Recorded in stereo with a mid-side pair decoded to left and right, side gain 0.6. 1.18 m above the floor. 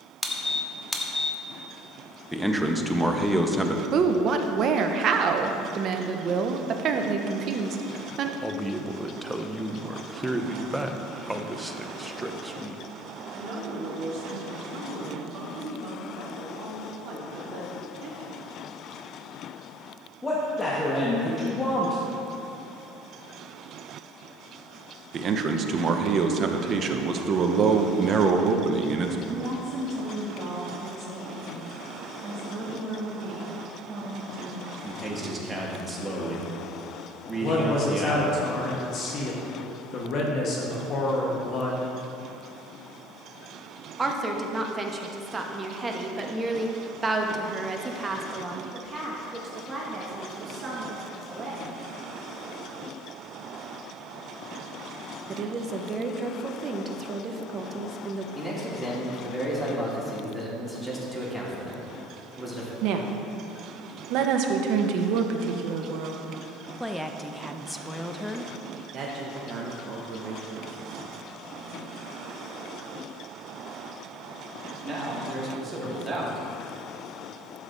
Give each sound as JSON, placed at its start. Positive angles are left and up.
{"t": 0.2, "sound": "a squeak", "azimuth_deg": 15, "distance_m": 1.2}
{"t": 2.3, "sound": "a man speaking", "azimuth_deg": 0, "distance_m": 0.9}
{"t": 3.9, "sound": "a woman speaking", "azimuth_deg": -50, "distance_m": 0.8}
{"t": 8.4, "sound": "a man speaking", "azimuth_deg": -5, "distance_m": 0.7}
{"t": 13.3, "sound": "a woman speaking", "azimuth_deg": -65, "distance_m": 2.0}
{"t": 20.2, "sound": "a man speaking", "azimuth_deg": 25, "distance_m": 1.3}
{"t": 25.1, "sound": "a man speaking", "azimuth_deg": -45, "distance_m": 0.8}
{"t": 29.3, "sound": "a woman speaking", "azimuth_deg": -35, "distance_m": 1.8}
{"t": 34.8, "sound": "a man speaking", "azimuth_deg": -15, "distance_m": 1.8}
{"t": 37.4, "sound": "a man speaking", "azimuth_deg": 50, "distance_m": 1.2}
{"t": 44.0, "sound": "a woman speaking", "azimuth_deg": -20, "distance_m": 1.1}
{"t": 48.7, "sound": "a woman speaking", "azimuth_deg": -30, "distance_m": 1.5}
{"t": 55.3, "sound": "a woman speaking", "azimuth_deg": -35, "distance_m": 0.8}
{"t": 58.4, "sound": "a man speaking", "azimuth_deg": 10, "distance_m": 2.5}
{"t": 62.8, "sound": "a woman speaking", "azimuth_deg": -70, "distance_m": 0.9}
{"t": 66.8, "sound": "a woman speaking", "azimuth_deg": 5, "distance_m": 0.6}
{"t": 68.9, "sound": "a man speaking", "azimuth_deg": -50, "distance_m": 1.0}
{"t": 74.8, "sound": "a man speaking", "azimuth_deg": -25, "distance_m": 2.0}